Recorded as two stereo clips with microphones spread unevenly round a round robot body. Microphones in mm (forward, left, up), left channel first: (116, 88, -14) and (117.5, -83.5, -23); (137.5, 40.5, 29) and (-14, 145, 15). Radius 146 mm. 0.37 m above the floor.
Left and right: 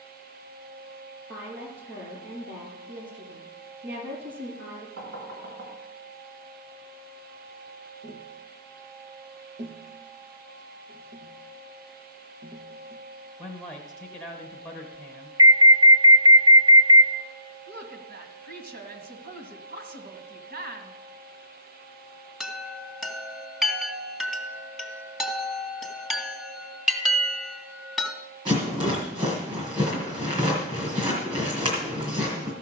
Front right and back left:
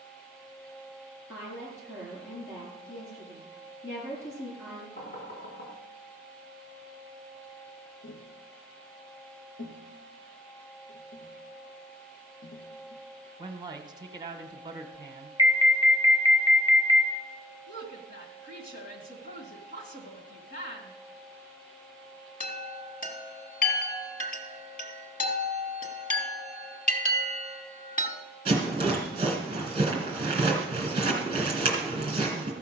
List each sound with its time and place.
1.3 s a woman speaking: 75° right, 6 m
5.0 s knocking: 90° right, 2.5 m
8.0 s tapping: 75° right, 2.5 m
13.4 s a man speaking: 175° left, 1.1 m
15.4 s an alarm: 70° right, 0.8 m
17.7 s a woman speaking: 75° right, 2 m
22.4 s a chime: 5° right, 1.8 m
28.4 s a rattle: 150° right, 2 m